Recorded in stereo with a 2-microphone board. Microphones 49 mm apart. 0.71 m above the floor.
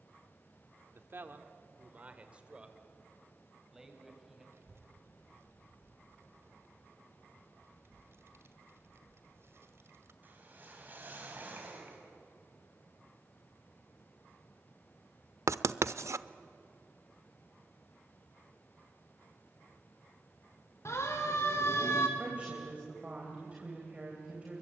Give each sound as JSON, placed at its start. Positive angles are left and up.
{"t": 0.9, "sound": "a man speaking", "side_deg": -55, "distance_m": 1.9}
{"t": 4.5, "sound": "a child speaking", "side_deg": -60, "distance_m": 2.5}
{"t": 10.2, "sound": "a whoosh", "side_deg": -35, "distance_m": 4.5}
{"t": 15.5, "sound": "writing", "side_deg": -75, "distance_m": 0.6}
{"t": 20.9, "sound": "a siren", "side_deg": 65, "distance_m": 3.5}
{"t": 22.2, "sound": "a woman speaking", "side_deg": -25, "distance_m": 3.5}